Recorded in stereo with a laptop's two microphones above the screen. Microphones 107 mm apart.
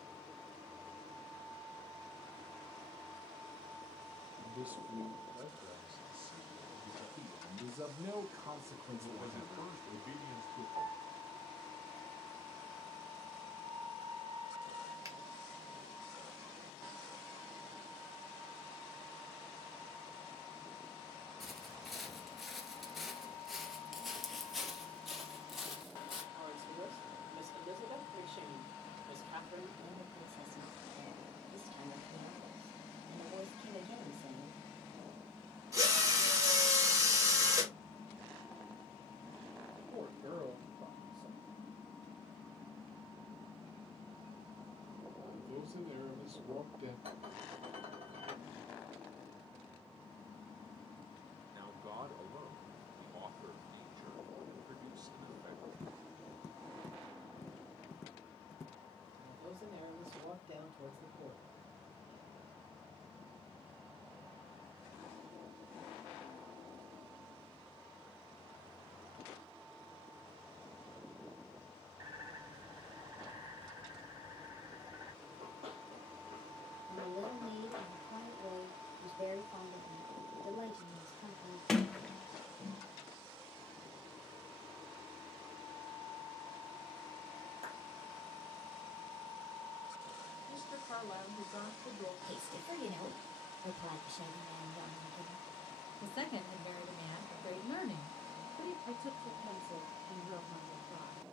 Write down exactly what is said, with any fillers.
This fruit is of no consequence whatever. Obedience to Alright, so what's Miss Elizabeth preaching? Miss Catherine? And the princess of this time of Columbus. And the voice came again saying, poor girl. Those in Aramis walked in. Now God alone, the author of nature, will produce an effect. Those in Aramis walked down towards the court. Very fond of him, delighting in his company. Mister Carlyle has gone to the door. Hey, Stiffer, you know, replied the shaggy man yawning. The second had married a man of great learning, but he, I took the pencil and wrote my reply.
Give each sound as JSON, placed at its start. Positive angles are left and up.
{"t": 4.4, "sound": "a man speaking", "side_deg": 0, "distance_m": 0.7}
{"t": 7.2, "sound": "a man speaking", "side_deg": -25, "distance_m": 0.8}
{"t": 9.0, "sound": "a man speaking", "side_deg": -20, "distance_m": 1.3}
{"t": 10.8, "sound": "a piano", "side_deg": -65, "distance_m": 3.0}
{"t": 13.6, "sound": "a flute", "side_deg": -60, "distance_m": 1.6}
{"t": 15.1, "sound": "a finger snap", "side_deg": -30, "distance_m": 0.9}
{"t": 21.4, "sound": "footsteps", "side_deg": 0, "distance_m": 1.1}
{"t": 26.3, "sound": "a woman speaking", "side_deg": -70, "distance_m": 2.5}
{"t": 29.8, "sound": "a woman speaking", "side_deg": -65, "distance_m": 3.0}
{"t": 35.7, "sound": "a drill", "side_deg": -35, "distance_m": 2.0}
{"t": 39.9, "sound": "a man speaking", "side_deg": -40, "distance_m": 1.0}
{"t": 45.2, "sound": "a man speaking", "side_deg": -70, "distance_m": 1.9}
{"t": 47.0, "sound": "dishes clattering", "side_deg": -70, "distance_m": 2.5}
{"t": 51.5, "sound": "a man speaking", "side_deg": -40, "distance_m": 0.7}
{"t": 55.7, "sound": "tapping", "side_deg": 25, "distance_m": 0.8}
{"t": 59.2, "sound": "a man speaking", "side_deg": -65, "distance_m": 3.0}
{"t": 72.0, "sound": "a bird", "side_deg": -40, "distance_m": 1.0}
{"t": 75.2, "sound": "running footsteps", "side_deg": -70, "distance_m": 3.0}
{"t": 76.9, "sound": "a woman speaking", "side_deg": -75, "distance_m": 3.0}
{"t": 81.7, "sound": "a sliding door", "side_deg": 5, "distance_m": 0.6}
{"t": 87.6, "sound": "a clap", "side_deg": -75, "distance_m": 1.5}
{"t": 90.5, "sound": "a woman speaking", "side_deg": 45, "distance_m": 1.0}
{"t": 92.2, "sound": "a woman speaking", "side_deg": -80, "distance_m": 2.5}
{"t": 96.0, "sound": "a woman speaking", "side_deg": 50, "distance_m": 0.8}
{"t": 98.8, "sound": "a woman speaking", "side_deg": -45, "distance_m": 1.8}